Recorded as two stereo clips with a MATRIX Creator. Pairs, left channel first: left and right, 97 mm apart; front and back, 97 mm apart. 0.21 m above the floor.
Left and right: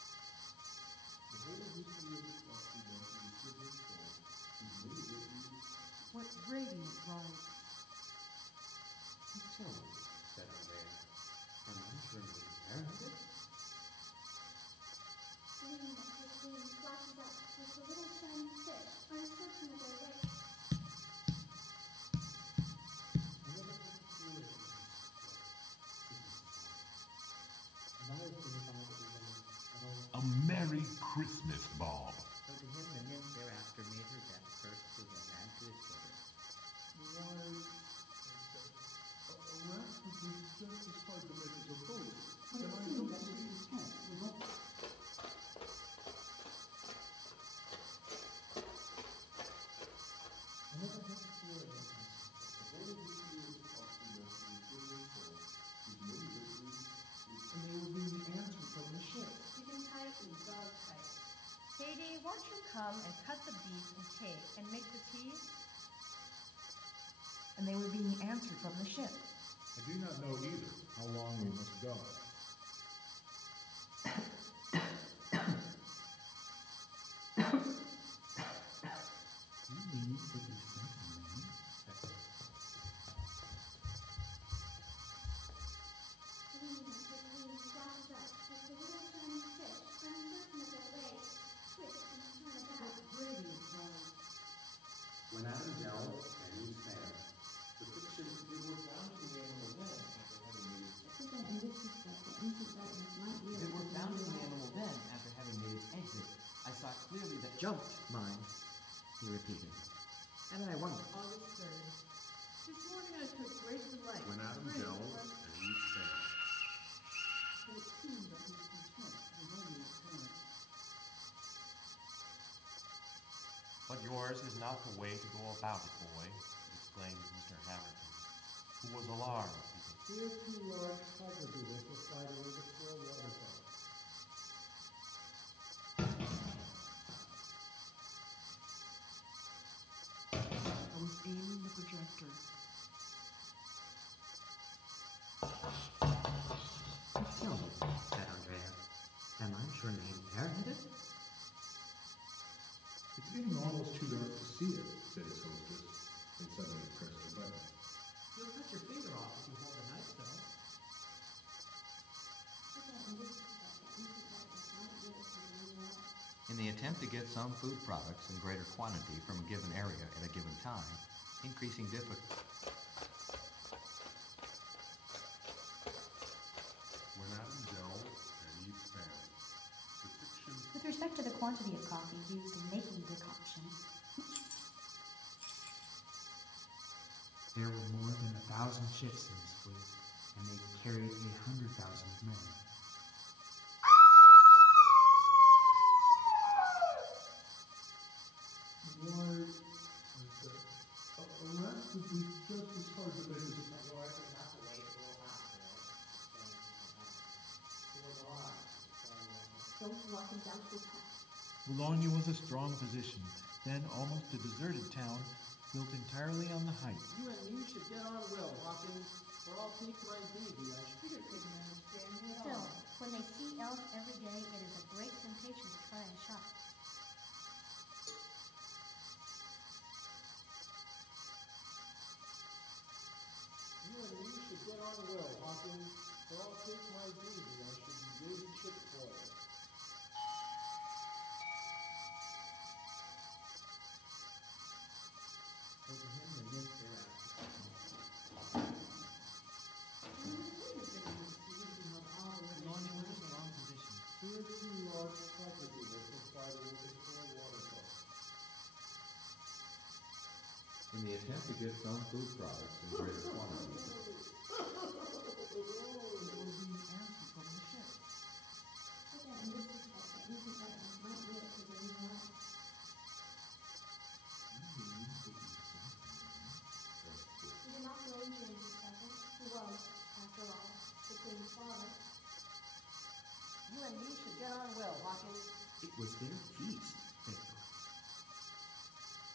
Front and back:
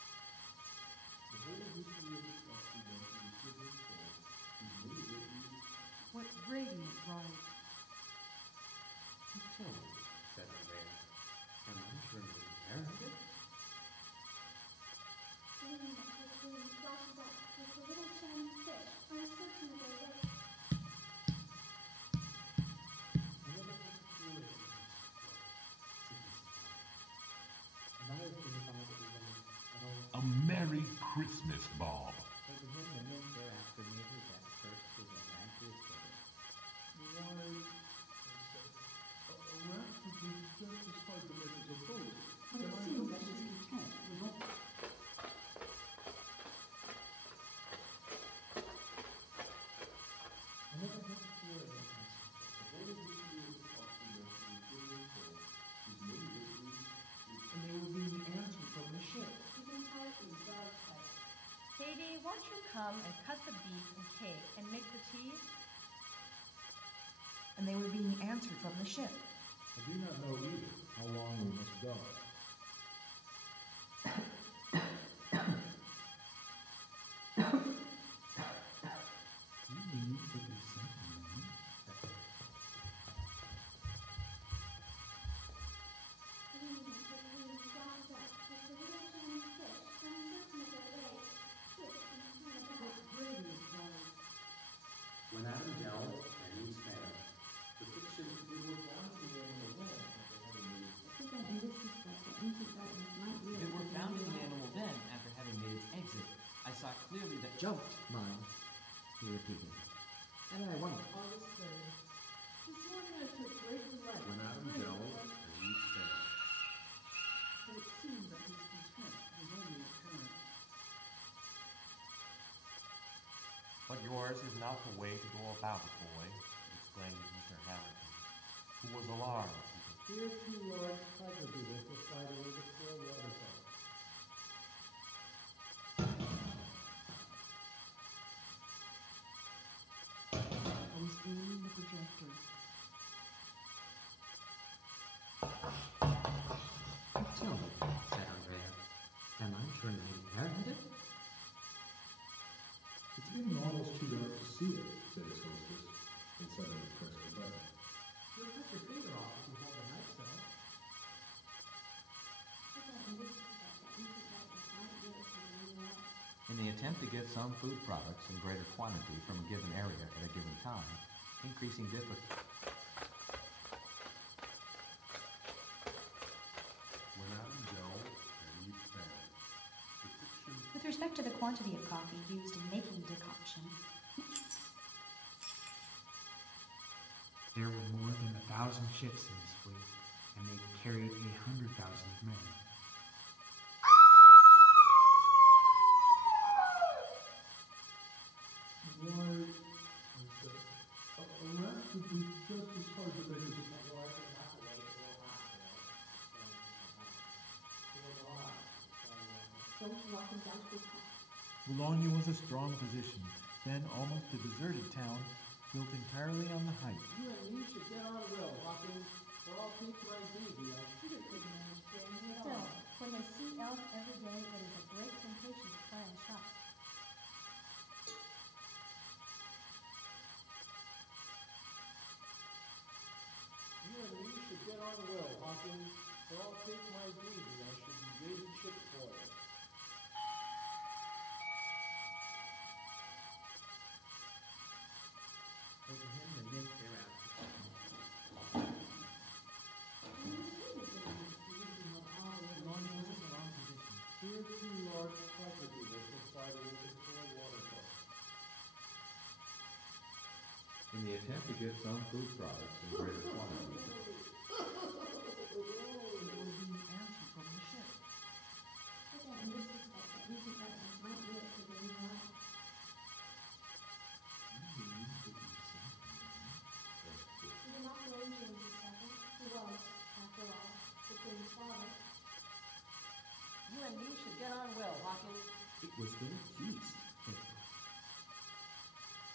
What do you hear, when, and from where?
1.3 s a man speaking: 95° right, 3.5 m; by 6.0 s 140° right, 7 m
6.1 s a woman speaking: 110° right, 1.2 m
9.3 s a man speaking: 60° left, 3.5 m
15.6 s a woman speaking: 140° left, 8.5 m
20.2 s tapping: 135° right, 1.0 m
23.4 s a man speaking: 100° left, 7 m
30.1 s a man speaking: 130° left, 1.1 m
32.5 s a man speaking: 175° right, 2.5 m
36.9 s a man speaking: 45° right, 5.5 m
42.5 s a woman speaking: 85° right, 2 m
44.4 s running footsteps: 105° left, 2.5 m; by 50.4 s 110° left, 6.5 m
50.7 s a man speaking: 75° right, 6.5 m
52.6 s a man speaking: 145° right, 6.5 m
57.5 s a woman speaking: 100° right, 5.5 m
59.5 s a woman speaking: 175° left, 9.5 m
61.8 s a woman speaking: 125° left, 1.1 m
67.6 s a woman speaking: 105° right, 1.3 m
69.8 s a man speaking: 10° left, 2.5 m
74.0 s a cough: 165° left, 1.3 m
79.7 s a man speaking: 40° left, 3 m
82.0 s running footsteps: 125° left, 2 m; by 85.8 s 160° left, 3.5 m
86.5 s a woman speaking: 165° right, 4 m
92.8 s a woman speaking: 140° left, 6.5 m
95.3 s a man speaking: 50° right, 7.5 m
98.4 s a man speaking: 170° left, 7 m
101.2 s a woman speaking: 125° right, 2 m
103.5 s a man speaking: 85° left, 1.3 m
107.6 s a man speaking: 20° left, 2.0 m
111.1 s a woman speaking: 15° left, 3.5 m
114.2 s a man speaking: 20° left, 2.0 m
115.5 s a scream: 20° right, 4 m
117.7 s a woman speaking: 90° left, 3 m
123.9 s a man speaking: 170° left, 1.2 m
130.1 s a man speaking: 75° right, 3 m
136.0 s a clunk: 165° left, 5 m
140.9 s a woman speaking: 175° right, 1.6 m
145.4 s writing: 125° left, 1.8 m
147.2 s a man speaking: 35° left, 2 m
153.2 s a man speaking: 15° right, 4 m
158.4 s a man speaking: 155° right, 2.5 m
162.8 s a woman speaking: 90° right, 7.5 m
166.5 s a man speaking: straight behind, 1.2 m
172.3 s running footsteps: 95° left, 1.0 m; by 178.2 s 90° left, 4.5 m
177.2 s a man speaking: 20° left, 1.4 m
180.7 s a woman speaking: 80° right, 1.7 m
184.3 s keys jangling: 100° left, 1.7 m
187.6 s a man speaking: 110° left, 2 m
193.8 s a scream: 45° left, 1.7 m
198.8 s a man speaking: 140° left, 5.5 m
203.7 s a man speaking: 170° left, 5.5 m
209.8 s a woman speaking: 150° left, 7 m
211.7 s a man speaking: 20° left, 1.0 m
217.1 s a man speaking: 10° right, 2.5 m
221.0 s a woman speaking: 150° left, 7.5 m
222.4 s a woman speaking: 175° left, 1.5 m
228.1 s a cowbell: 110° left, 1.1 m
233.8 s a man speaking: 95° left, 4.5 m
240.1 s a doorbell: 70° left, 7 m
245.9 s a man speaking: 90° left, 3.5 m
247.4 s a drawer: 175° right, 3.5 m
250.2 s a woman speaking: 170° left, 3.5 m
252.5 s a man speaking: straight behind, 1.4 m
254.2 s a man speaking: 65° right, 5.5 m
260.9 s a man speaking: 55° left, 3 m
262.9 s laughter: 150° left, 5.5 m
266.2 s a woman speaking: 105° left, 1.3 m
269.1 s a woman speaking: 110° right, 8 m
274.5 s a man speaking: 100° left, 5 m
277.6 s a woman speaking: 160° left, 7 m
283.7 s a man speaking: 105° right, 1.6 m
285.8 s a woman speaking: 170° right, 2 m